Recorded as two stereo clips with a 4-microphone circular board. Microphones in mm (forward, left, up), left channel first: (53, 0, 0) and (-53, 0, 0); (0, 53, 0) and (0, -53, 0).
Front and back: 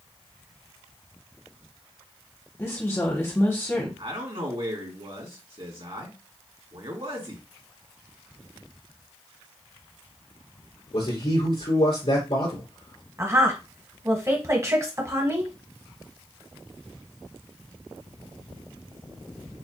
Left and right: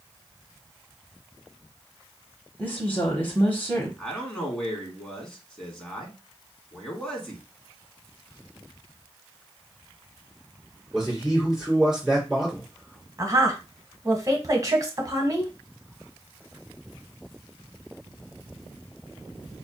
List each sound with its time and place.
2.6 s a woman speaking: 30° left, 1.3 m
4.0 s a man speaking: 170° left, 2 m
10.9 s a man speaking: 5° right, 3.5 m
13.2 s a woman speaking: 130° right, 1.4 m